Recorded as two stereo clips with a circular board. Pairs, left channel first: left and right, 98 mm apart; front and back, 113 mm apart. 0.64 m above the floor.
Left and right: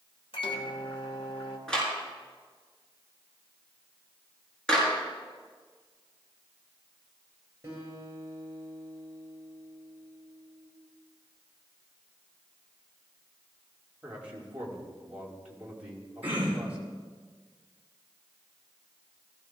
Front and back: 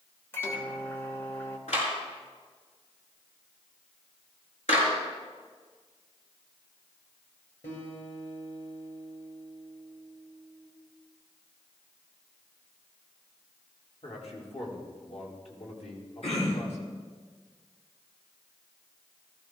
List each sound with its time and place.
0.3 s a microwave: 70° left, 2 m
1.7 s a clap: 5° left, 6 m
7.6 s a guitar: 30° right, 6.5 m
14.0 s a man speaking: 15° right, 4 m
16.2 s throat clearing: 20° right, 6.5 m